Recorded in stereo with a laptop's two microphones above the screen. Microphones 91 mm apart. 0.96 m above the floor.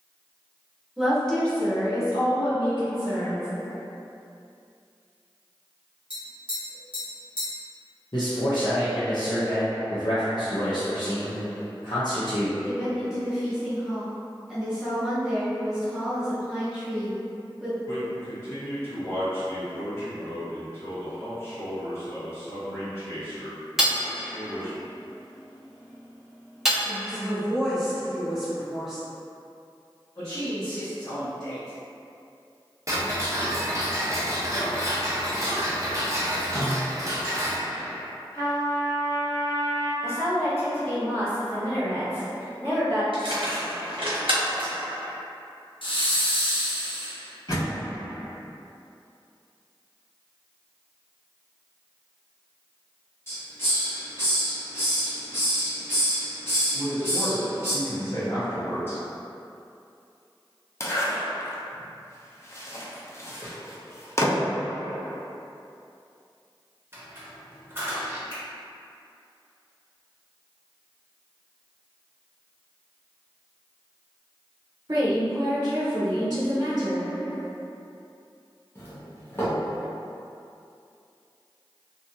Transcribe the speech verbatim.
Love, dear sir, is all what me concerns. This foresight and the survey, with reference to what is foreseen, constitute They went into the feasting hall, and they saw one there who was tall as a pine tree, with Quentin continued to watch the approaching boat until the humped shoulders of a submarine chaser. Shoulders. There is no voice, he whispered hoarsely. But she insists on a date. I saw what I took to be moss of the minarets. They were about to... With its words, you can say afterwards. Pray inquire carefully into the matter.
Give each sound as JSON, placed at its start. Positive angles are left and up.
{"t": 1.0, "sound": "a woman speaking", "side_deg": -5, "distance_m": 1.1}
{"t": 6.1, "sound": "tapping", "side_deg": 60, "distance_m": 1.2}
{"t": 8.1, "sound": "a man speaking", "side_deg": 50, "distance_m": 0.5}
{"t": 12.6, "sound": "a woman speaking", "side_deg": -10, "distance_m": 0.8}
{"t": 17.9, "sound": "a man speaking", "side_deg": 35, "distance_m": 1.9}
{"t": 23.8, "sound": "hammering", "side_deg": -5, "distance_m": 0.8}
{"t": 26.8, "sound": "a woman speaking", "side_deg": -5, "distance_m": 0.8}
{"t": 30.1, "sound": "a man speaking", "side_deg": 50, "distance_m": 1.1}
{"t": 32.9, "sound": "ticking", "side_deg": -35, "distance_m": 0.5}
{"t": 36.5, "sound": "a snare drum", "side_deg": 30, "distance_m": 0.9}
{"t": 38.3, "sound": "a trumpet", "side_deg": 30, "distance_m": 1.1}
{"t": 40.0, "sound": "a woman speaking", "side_deg": 40, "distance_m": 1.7}
{"t": 43.1, "sound": "keys jangling", "side_deg": -70, "distance_m": 0.8}
{"t": 45.8, "sound": "a hiss", "side_deg": 65, "distance_m": 0.7}
{"t": 47.5, "sound": "a door slam", "side_deg": 45, "distance_m": 1.4}
{"t": 53.3, "sound": "a hiss", "side_deg": 25, "distance_m": 1.1}
{"t": 56.7, "sound": "a man speaking", "side_deg": 25, "distance_m": 0.8}
{"t": 60.8, "sound": "a zipper", "side_deg": 30, "distance_m": 0.6}
{"t": 66.9, "sound": "a squeak", "side_deg": -25, "distance_m": 0.8}
{"t": 68.3, "sound": "a finger snap", "side_deg": 65, "distance_m": 1.6}
{"t": 74.9, "sound": "a woman speaking", "side_deg": -45, "distance_m": 0.7}
{"t": 78.8, "sound": "a doorbell", "side_deg": 30, "distance_m": 0.8}